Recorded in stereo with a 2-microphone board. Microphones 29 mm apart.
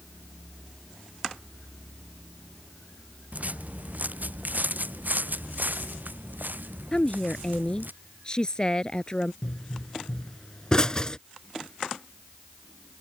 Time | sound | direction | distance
3.3 | footsteps | 55° right (ahead or behind) | ?
6.9 | a woman speaking | 30° left (ahead or behind) | ?
9.4 | a pop | 25° left (ahead or behind) | ?